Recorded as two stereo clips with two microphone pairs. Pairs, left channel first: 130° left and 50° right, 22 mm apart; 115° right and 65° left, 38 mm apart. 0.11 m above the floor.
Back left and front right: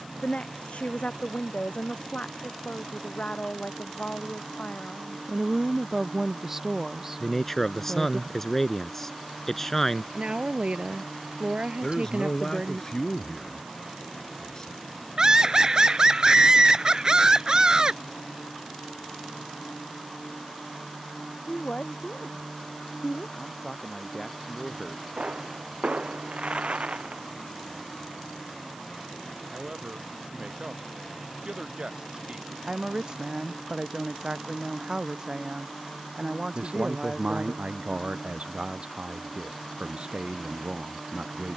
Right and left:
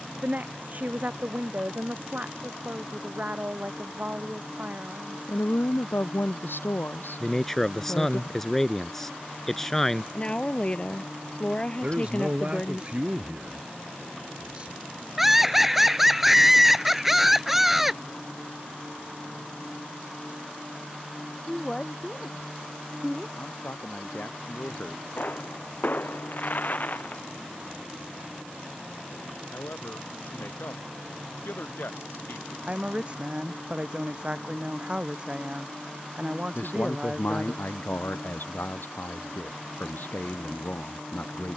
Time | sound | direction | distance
0.2 | a woman speaking | 105° left | ?
5.3 | a woman speaking | 125° right | ?
7.2 | a man speaking | 175° right | ?
10.1 | a woman speaking | 70° right | ?
11.8 | a man speaking | 95° left | ?
15.2 | laughter | 20° right | ?
21.5 | a woman speaking | 165° left | ?
23.4 | a man speaking | 155° right | ?
25.2 | a pop | 80° right | ?
29.5 | a man speaking | 100° right | ?
32.7 | a woman speaking | straight ahead | ?
36.5 | a man speaking | 90° right | ?